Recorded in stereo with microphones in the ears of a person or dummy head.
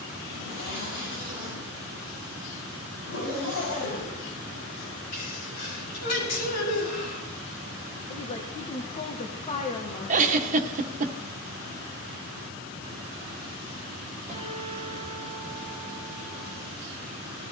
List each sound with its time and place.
0.3 s a zipper: 65° left (ahead or behind), 7.5 m
5.1 s a sneeze: 75° left (ahead or behind), 5 m
8.1 s a woman speaking: 30° left (ahead or behind), 1.3 m
10.1 s a giggle: 40° right (ahead or behind), 1.2 m
14.3 s a guitar: 30° right (ahead or behind), 9 m